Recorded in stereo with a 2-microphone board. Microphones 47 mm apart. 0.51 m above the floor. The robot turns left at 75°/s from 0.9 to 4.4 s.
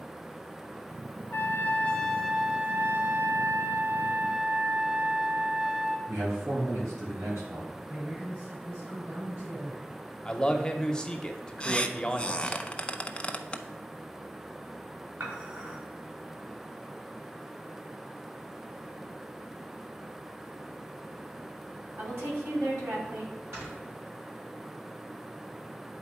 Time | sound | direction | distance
1.3 | a trumpet | 85° left | 1.8 m
6.1 | a man speaking | 70° right (ahead or behind) | 3.5 m
7.9 | a woman speaking | 50° right (ahead or behind) | 2.5 m
10.2 | a man speaking | 20° left (ahead or behind) | 0.8 m
11.6 | a squeak | 20° left (ahead or behind) | 0.5 m
15.2 | dishes clattering | 65° right (ahead or behind) | 3 m
22.0 | a woman speaking | 70° right (ahead or behind) | 2.5 m
23.5 | snoring | 80° right | 3.5 m